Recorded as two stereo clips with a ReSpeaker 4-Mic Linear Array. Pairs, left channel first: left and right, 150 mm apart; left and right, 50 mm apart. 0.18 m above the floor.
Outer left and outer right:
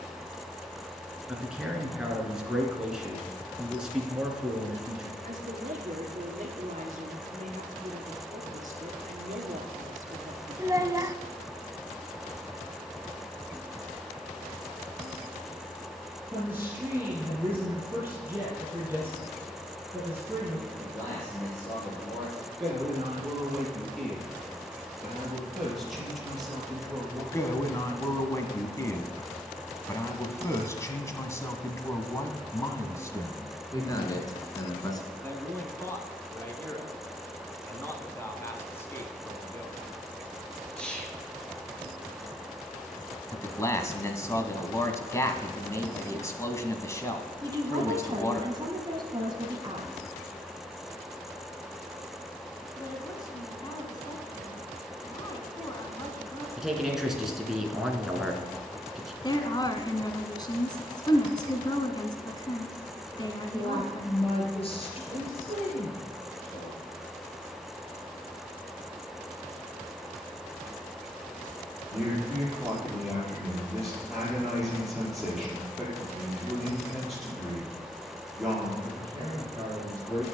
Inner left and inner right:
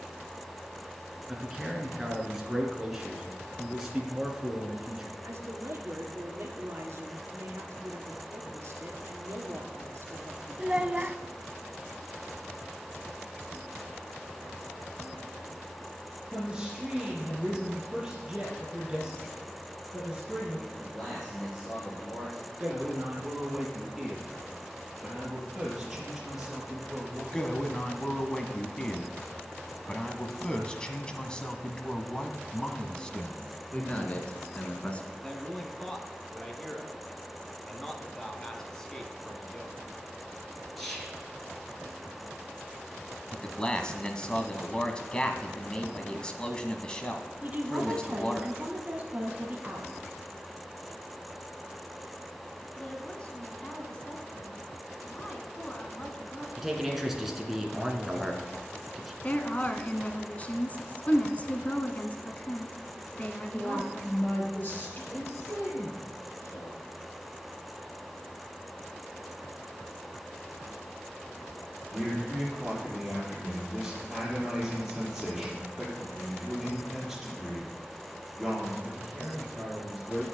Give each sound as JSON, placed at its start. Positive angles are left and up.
{"t": 1.3, "sound": "a man speaking", "side_deg": -5, "distance_m": 2.5}
{"t": 5.2, "sound": "a woman speaking", "side_deg": -60, "distance_m": 2.5}
{"t": 10.6, "sound": "a child speaking", "side_deg": -25, "distance_m": 0.6}
{"t": 16.3, "sound": "a woman speaking", "side_deg": -15, "distance_m": 4.5}
{"t": 20.7, "sound": "a man speaking", "side_deg": 20, "distance_m": 6.0}
{"t": 22.6, "sound": "a man speaking", "side_deg": 0, "distance_m": 4.5}
{"t": 27.3, "sound": "a man speaking", "side_deg": 20, "distance_m": 1.2}
{"t": 33.7, "sound": "a man speaking", "side_deg": 25, "distance_m": 1.9}
{"t": 35.2, "sound": "a man speaking", "side_deg": 15, "distance_m": 1.8}
{"t": 40.8, "sound": "whispering", "side_deg": 5, "distance_m": 2.5}
{"t": 43.3, "sound": "a man speaking", "side_deg": 20, "distance_m": 1.2}
{"t": 47.4, "sound": "a woman speaking", "side_deg": -30, "distance_m": 1.4}
{"t": 52.8, "sound": "a woman speaking", "side_deg": 25, "distance_m": 2.0}
{"t": 56.6, "sound": "a man speaking", "side_deg": 0, "distance_m": 2.0}
{"t": 59.2, "sound": "a woman speaking", "side_deg": 30, "distance_m": 1.3}
{"t": 63.5, "sound": "a woman speaking", "side_deg": 40, "distance_m": 3.5}
{"t": 65.1, "sound": "a man speaking", "side_deg": 45, "distance_m": 5.0}
{"t": 71.9, "sound": "a man speaking", "side_deg": 0, "distance_m": 5.5}
{"t": 78.8, "sound": "a man speaking", "side_deg": 10, "distance_m": 6.0}